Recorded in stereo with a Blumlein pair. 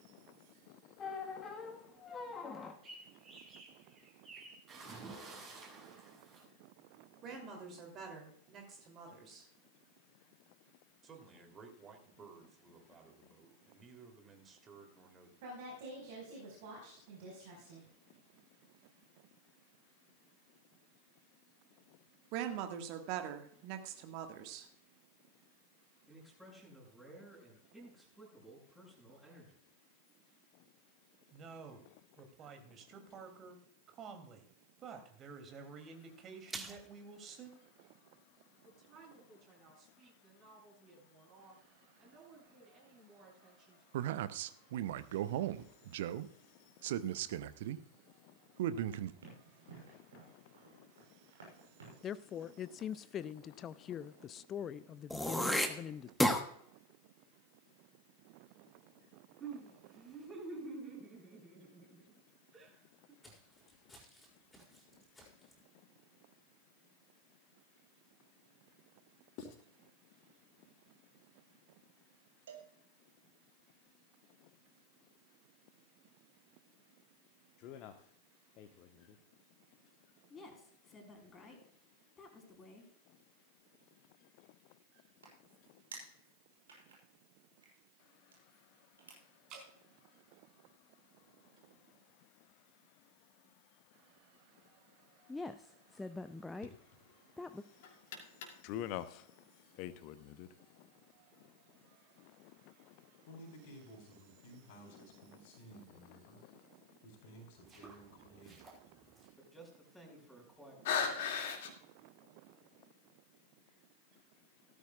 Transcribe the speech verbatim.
Grandmothers are better next to mothers. Suddenly a great white bird flew up out of the boat, and neither of the men stirred nor noticed. From that day, Josie was watched and distrusted. Grandmothers are better next to mothers. An expression of rare and inexplicable personal energy. No, replied Mister Parker calmly, but there is every indication that we will soon. The time with which I now speak, the novelty had worn off, and no one paid any more attention to. Perhaps we might go home, Joe, said Miss Schenectady, who had been convinced. Therefore, it seems fitting to tell here the story of the beginning of an industry. True enough, April admitted. Yes, said Button Bright. That was the way. Yes, said Button Bright. That was true enough, Ato admitted. Only the gables of a few houses can be seen from the river, whose banks are bare clay. But just the thing for a quiet.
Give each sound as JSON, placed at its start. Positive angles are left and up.
{"t": 1.0, "sound": "a squeak", "azimuth_deg": 20, "distance_m": 1.6}
{"t": 2.8, "sound": "a bird", "azimuth_deg": -30, "distance_m": 6.5}
{"t": 4.7, "sound": "a splash", "azimuth_deg": -30, "distance_m": 8.0}
{"t": 7.2, "sound": "a woman speaking", "azimuth_deg": -30, "distance_m": 3.0}
{"t": 11.0, "sound": "a man speaking", "azimuth_deg": -25, "distance_m": 3.5}
{"t": 15.4, "sound": "a woman speaking", "azimuth_deg": -50, "distance_m": 5.5}
{"t": 22.3, "sound": "a woman speaking", "azimuth_deg": -45, "distance_m": 1.8}
{"t": 26.1, "sound": "a man speaking", "azimuth_deg": -10, "distance_m": 7.0}
{"t": 31.3, "sound": "a man speaking", "azimuth_deg": -30, "distance_m": 3.0}
{"t": 36.5, "sound": "a splash", "azimuth_deg": -10, "distance_m": 1.5}
{"t": 38.5, "sound": "a woman speaking", "azimuth_deg": -40, "distance_m": 8.5}
{"t": 43.9, "sound": "a man speaking", "azimuth_deg": -55, "distance_m": 0.8}
{"t": 49.2, "sound": "running footsteps", "azimuth_deg": -65, "distance_m": 6.0}
{"t": 52.0, "sound": "a woman speaking", "azimuth_deg": 25, "distance_m": 0.5}
{"t": 55.1, "sound": "throat clearing", "azimuth_deg": 0, "distance_m": 1.4}
{"t": 59.4, "sound": "laughter", "azimuth_deg": -20, "distance_m": 9.0}
{"t": 63.2, "sound": "footsteps", "azimuth_deg": 5, "distance_m": 6.0}
{"t": 69.4, "sound": "writing", "azimuth_deg": 40, "distance_m": 4.0}
{"t": 72.5, "sound": "a cowbell", "azimuth_deg": -65, "distance_m": 1.5}
{"t": 77.6, "sound": "a man speaking", "azimuth_deg": 40, "distance_m": 1.2}
{"t": 80.3, "sound": "a woman speaking", "azimuth_deg": 20, "distance_m": 4.5}
{"t": 85.2, "sound": "a crack", "azimuth_deg": -65, "distance_m": 5.5}
{"t": 89.5, "sound": "dripping", "azimuth_deg": -40, "distance_m": 5.0}
{"t": 95.3, "sound": "a woman speaking", "azimuth_deg": 5, "distance_m": 0.6}
{"t": 96.6, "sound": "knocking", "azimuth_deg": 55, "distance_m": 2.5}
{"t": 98.6, "sound": "a man speaking", "azimuth_deg": 45, "distance_m": 1.0}
{"t": 103.3, "sound": "a man speaking", "azimuth_deg": 50, "distance_m": 4.0}
{"t": 107.6, "sound": "footsteps", "azimuth_deg": -20, "distance_m": 5.0}
{"t": 109.4, "sound": "a man speaking", "azimuth_deg": 0, "distance_m": 6.0}
{"t": 110.8, "sound": "breathing", "azimuth_deg": 55, "distance_m": 2.5}